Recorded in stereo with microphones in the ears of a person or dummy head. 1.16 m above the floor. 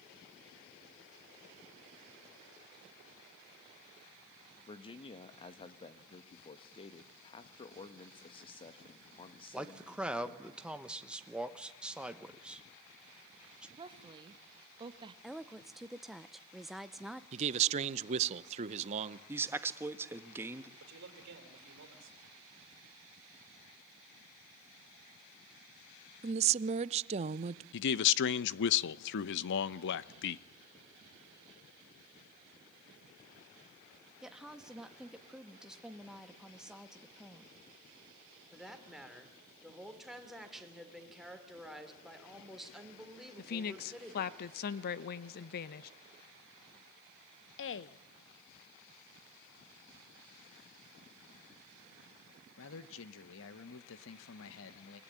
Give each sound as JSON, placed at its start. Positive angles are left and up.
{"t": 4.7, "sound": "a man speaking", "side_deg": 30, "distance_m": 1.7}
{"t": 9.5, "sound": "a man speaking", "side_deg": -5, "distance_m": 1.3}
{"t": 13.8, "sound": "a woman speaking", "side_deg": -20, "distance_m": 1.4}
{"t": 15.2, "sound": "a woman speaking", "side_deg": 0, "distance_m": 0.8}
{"t": 17.3, "sound": "a man speaking", "side_deg": -35, "distance_m": 1.0}
{"t": 19.3, "sound": "a man speaking", "side_deg": -15, "distance_m": 1.4}
{"t": 20.8, "sound": "a man speaking", "side_deg": -60, "distance_m": 4.5}
{"t": 26.2, "sound": "a woman speaking", "side_deg": -30, "distance_m": 0.6}
{"t": 27.7, "sound": "a man speaking", "side_deg": 60, "distance_m": 0.9}
{"t": 34.2, "sound": "a woman speaking", "side_deg": 0, "distance_m": 1.7}
{"t": 38.5, "sound": "a woman speaking", "side_deg": -5, "distance_m": 3.0}
{"t": 43.4, "sound": "a woman speaking", "side_deg": 50, "distance_m": 0.9}
{"t": 47.6, "sound": "a woman speaking", "side_deg": 60, "distance_m": 1.1}
{"t": 52.6, "sound": "a man speaking", "side_deg": 65, "distance_m": 1.2}